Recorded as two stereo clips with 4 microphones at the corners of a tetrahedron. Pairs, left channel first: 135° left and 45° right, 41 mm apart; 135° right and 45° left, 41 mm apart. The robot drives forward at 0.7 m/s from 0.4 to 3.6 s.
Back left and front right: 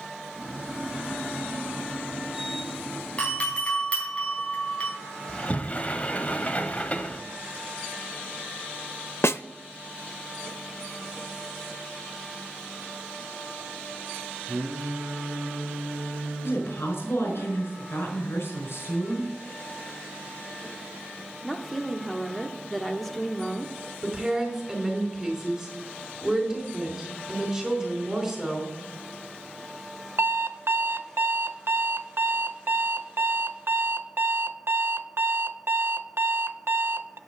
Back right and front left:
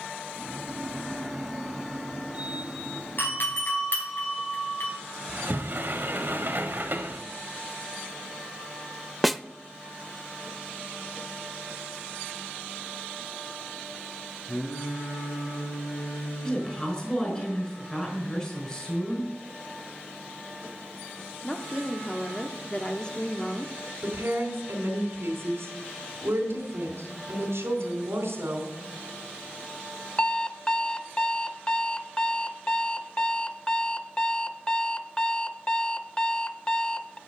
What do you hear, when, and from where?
3.2 s a doorbell: 165° right, 5 m
5.3 s a sliding door: 80° left, 1.4 m
9.2 s a snare drum: 135° left, 0.5 m
14.5 s singing: 90° right, 5 m
16.4 s a woman speaking: 155° left, 5.5 m
21.4 s a woman speaking: 140° right, 1.1 m
24.0 s a woman speaking: 35° left, 3.5 m
30.2 s an alarm clock: 65° right, 0.6 m